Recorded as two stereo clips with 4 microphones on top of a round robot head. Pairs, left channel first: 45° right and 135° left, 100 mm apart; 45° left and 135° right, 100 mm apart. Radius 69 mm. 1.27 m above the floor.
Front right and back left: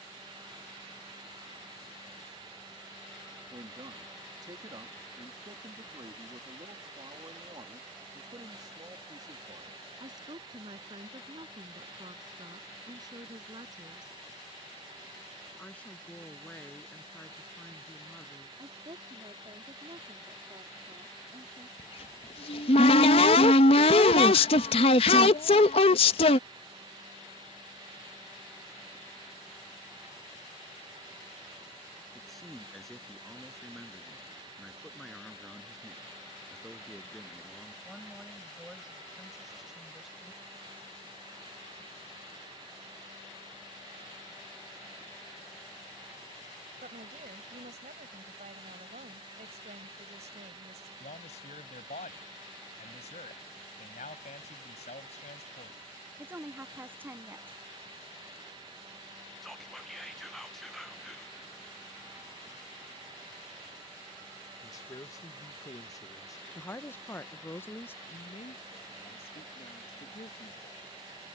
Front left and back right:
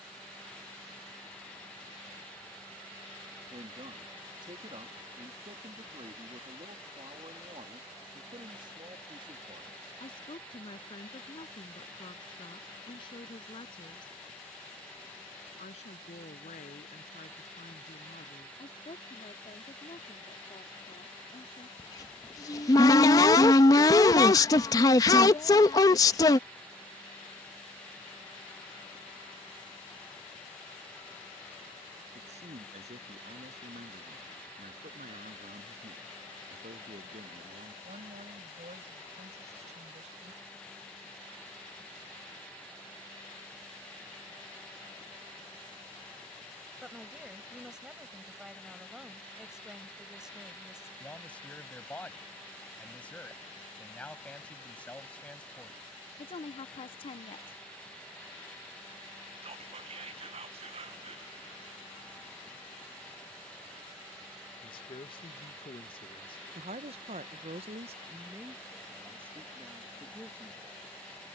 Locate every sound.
3.5 s a man speaking: 175° right
10.0 s a woman speaking: 85° left
15.6 s a woman speaking: 35° left
18.6 s a woman speaking: 85° left
21.8 s a cupboard door: 10° right
32.1 s a man speaking: 130° right
37.9 s a woman speaking: 135° right
46.8 s a woman speaking: 140° left
51.0 s a man speaking: 30° right
56.2 s a woman speaking: 65° left
59.4 s whispering: 130° right
64.6 s a man speaking: 10° left
66.5 s a woman speaking: 115° right
68.1 s a woman speaking: 65° right